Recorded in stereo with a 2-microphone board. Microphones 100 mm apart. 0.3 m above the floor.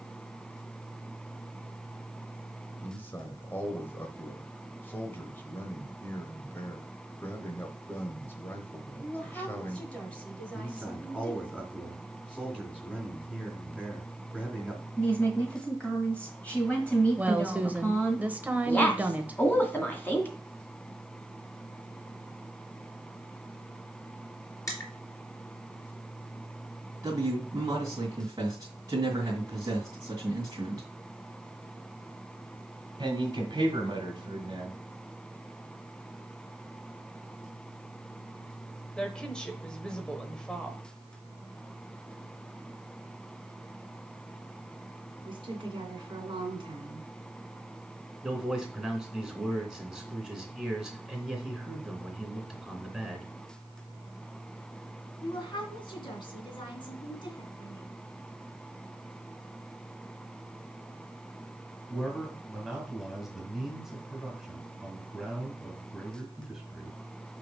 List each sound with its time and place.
2.8 s a man speaking: 20° left (ahead or behind), 0.9 m
9.0 s a woman speaking: 5° left (ahead or behind), 2.5 m
10.5 s a man speaking: 10° left (ahead or behind), 2.0 m
15.0 s a woman speaking: 15° left (ahead or behind), 1.5 m
17.2 s a woman speaking: 15° right (ahead or behind), 0.9 m
18.7 s a woman speaking: 20° left (ahead or behind), 2 m
24.7 s crushing: 30° left (ahead or behind), 3 m
27.0 s a man speaking: 40° right (ahead or behind), 2 m
33.0 s a man speaking: 50° right (ahead or behind), 1.9 m
39.0 s a woman speaking: 10° left (ahead or behind), 1.0 m
45.2 s a woman speaking: 55° right (ahead or behind), 2.5 m
48.2 s a man speaking: 5° right (ahead or behind), 2.5 m
55.2 s a woman speaking: 50° left (ahead or behind), 2.5 m
61.9 s a man speaking: centre (ahead or behind), 2.5 m